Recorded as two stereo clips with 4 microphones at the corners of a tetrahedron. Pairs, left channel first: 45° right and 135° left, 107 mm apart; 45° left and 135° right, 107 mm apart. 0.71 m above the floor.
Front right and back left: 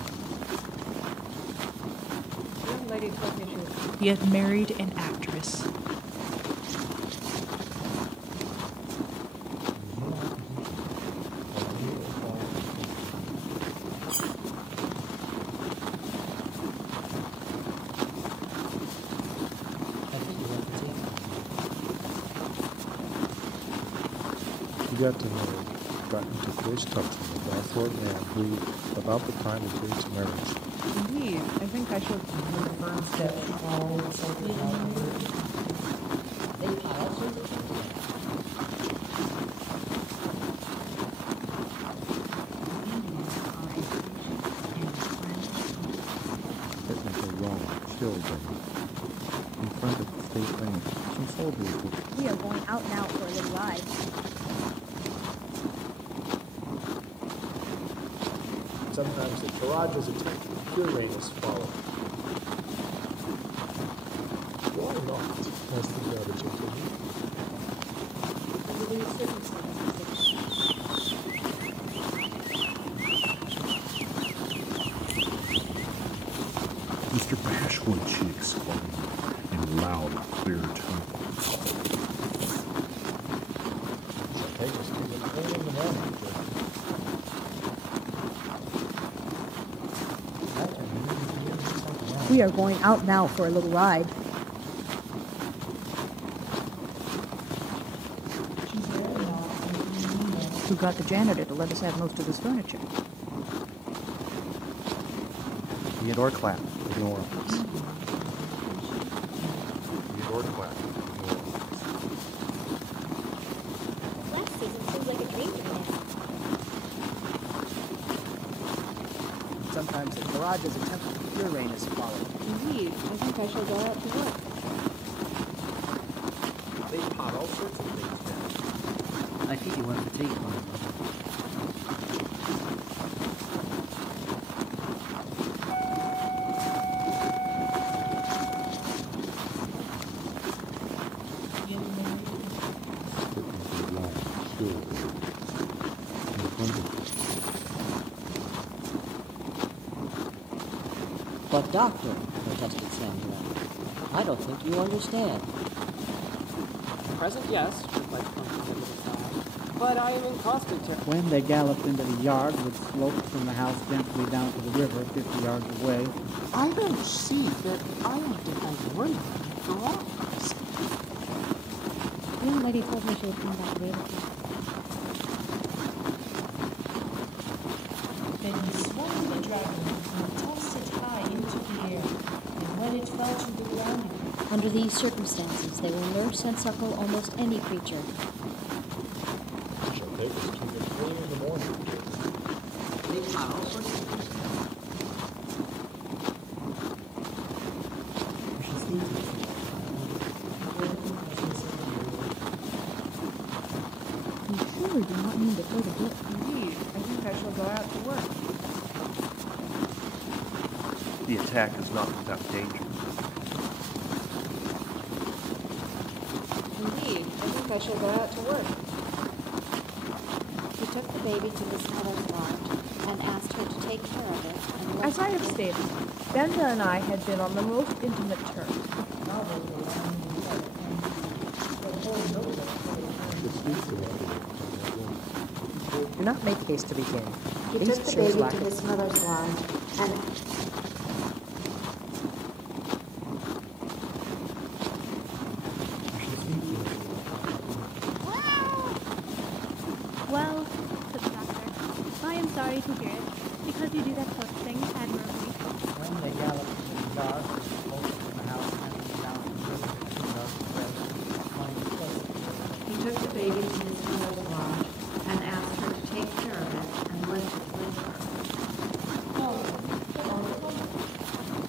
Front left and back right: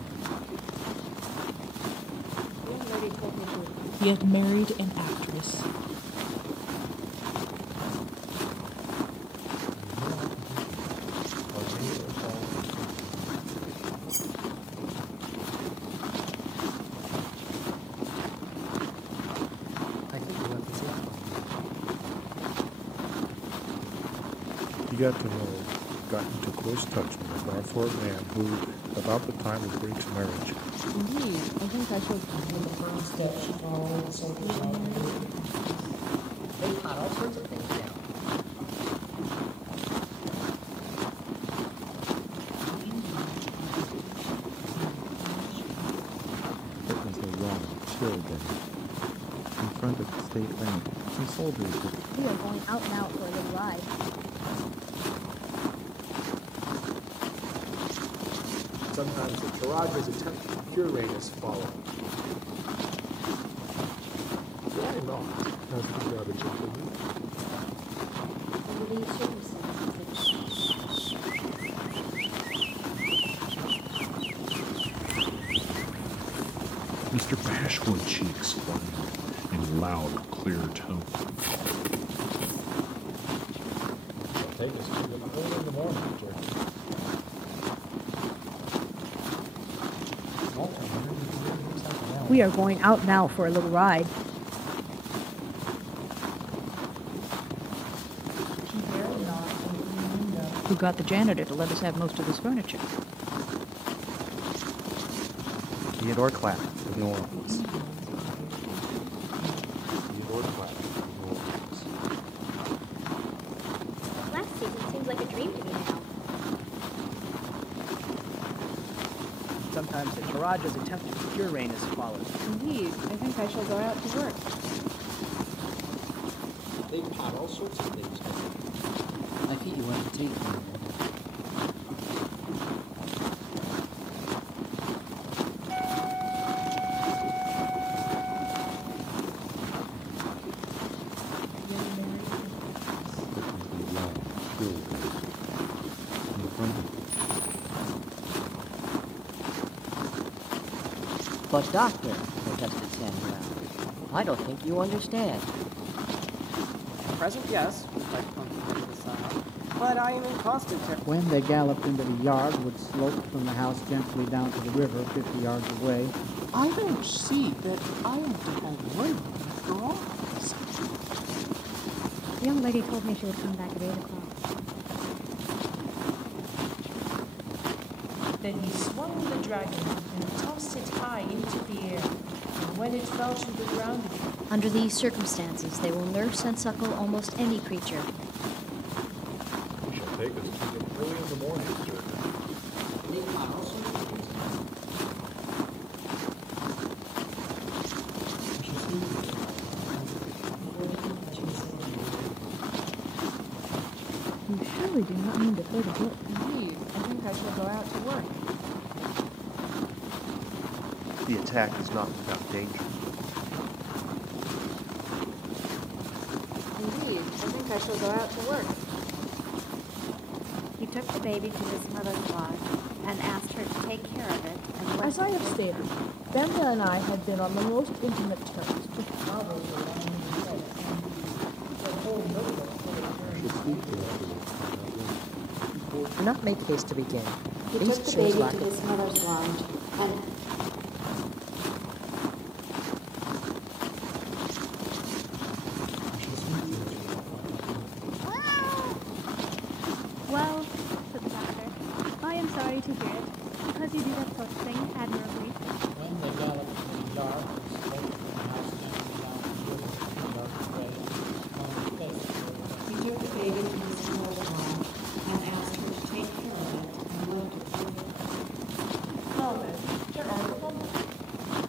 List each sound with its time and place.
2.6 s a woman speaking: 30° left, 2.5 m
4.0 s a woman speaking: 40° left, 0.6 m
9.8 s a man speaking: 135° left, 4.5 m
14.1 s cutlery clinking: 165° left, 1.4 m
20.1 s a man speaking: 170° left, 3.5 m
24.9 s a man speaking: 160° left, 0.7 m
30.9 s a woman speaking: 60° left, 0.5 m
32.3 s a woman speaking: 25° left, 4 m
34.4 s a woman speaking: 100° left, 8 m
36.6 s a man speaking: 135° left, 3 m
42.7 s a woman speaking: 30° left, 5 m
46.9 s a man speaking: 145° left, 0.7 m
52.2 s a woman speaking: 80° left, 1.0 m
58.9 s a man speaking: 175° left, 3 m
64.7 s a man speaking: 120° left, 1.9 m
68.7 s a woman speaking: 165° right, 2 m
70.1 s a bird: 135° left, 1.0 m
74.8 s footsteps: 55° right, 2.5 m; by 77.9 s 65° right, 4.5 m
77.1 s a man speaking: 155° left, 1.1 m
81.1 s tape being pulled: 150° left, 2 m
84.3 s a man speaking: 85° left, 2.5 m
90.5 s a man speaking: 90° left, 4 m
92.3 s a woman speaking: 160° left, 0.6 m
98.7 s a woman speaking: 55° right, 5 m
100.7 s a woman speaking: 155° left, 0.5 m
106.0 s a man speaking: 80° right, 0.6 m
107.3 s a woman speaking: 110° left, 8 m
110.1 s a man speaking: 160° right, 2.5 m
114.3 s a woman speaking: 125° left, 3 m
119.7 s a man speaking: 115° left, 0.8 m
122.5 s a woman speaking: 140° left, 1.1 m
126.9 s a man speaking: 20° left, 2.5 m
129.5 s a man speaking: 25° left, 1.4 m
135.7 s a flute: 55° right, 1.3 m
141.6 s a woman speaking: 10° right, 4 m
143.3 s a man speaking: 150° left, 1.6 m
147.1 s a dropped coin: 65° right, 7 m
151.5 s a man speaking: 120° left, 0.9 m
157.0 s a man speaking: 80° right, 1.4 m
161.1 s a man speaking: 5° left, 0.7 m
166.5 s a woman speaking: 95° right, 1.5 m
172.4 s a woman speaking: 30° right, 0.9 m
178.4 s a woman speaking: 40° right, 4.5 m
184.5 s a woman speaking: 40° right, 1.0 m
189.9 s a man speaking: 155° left, 3 m
193.1 s a man speaking: 125° right, 6.5 m
198.6 s a man speaking: 65° left, 7.5 m
204.5 s a woman speaking: 25° right, 0.8 m
206.3 s a woman speaking: 100° right, 1.3 m
211.3 s a man speaking: 95° right, 1.1 m
216.8 s a woman speaking: 170° left, 2.5 m
220.8 s a woman speaking: 155° left, 1.9 m
225.0 s a woman speaking: 30° left, 0.7 m
229.2 s a man speaking: 85° right, 4.5 m
233.3 s a man speaking: 80° right, 1.9 m
236.2 s a man speaking: straight behind, 0.6 m
237.7 s a woman speaking: 95° right, 3 m
239.2 s a bell: 75° left, 2.5 m
246.1 s a man speaking: 60° left, 7 m
248.2 s a cat meowing: 95° left, 0.9 m
250.3 s a woman speaking: 175° right, 0.6 m
256.0 s a man speaking: 110° right, 4.5 m
262.9 s a woman speaking: 125° right, 9.5 m
269.4 s a woman speaking: 130° left, 5.5 m